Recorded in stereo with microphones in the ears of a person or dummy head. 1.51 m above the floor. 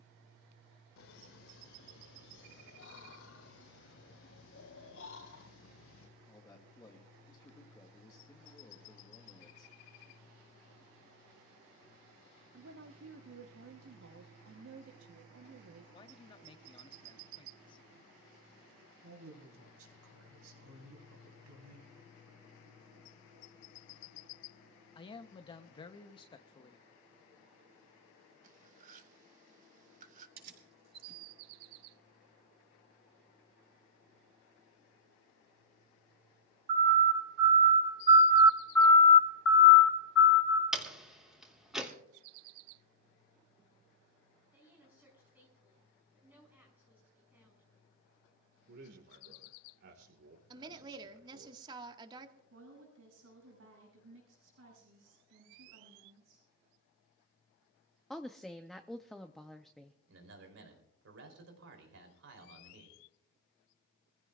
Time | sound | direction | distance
1.0 | laughter | 75° left (ahead or behind) | 2 m
6.2 | a man speaking | 20° left (ahead or behind) | 2.5 m
12.5 | a woman speaking | 85° right | 1.1 m
15.9 | a man speaking | 30° left (ahead or behind) | 1.0 m
19.0 | a man speaking | 90° right | 4.5 m
24.9 | a man speaking | 30° left (ahead or behind) | 0.8 m
28.4 | cutlery clinking | 45° right (ahead or behind) | 1.3 m
30.4 | keys jangling | 65° right (ahead or behind) | 5.5 m
36.7 | a siren | 55° right (ahead or behind) | 3.5 m
40.7 | a door slam | 5° right (ahead or behind) | 2.5 m
44.5 | a woman speaking | 10° right (ahead or behind) | 7 m
48.7 | a man speaking | 60° right (ahead or behind) | 1.9 m
50.5 | a woman speaking | 30° right (ahead or behind) | 1.8 m
52.5 | a woman speaking | 70° right (ahead or behind) | 8.5 m
58.1 | a woman speaking | centre (ahead or behind) | 0.6 m
60.1 | a man speaking | 70° right (ahead or behind) | 3.5 m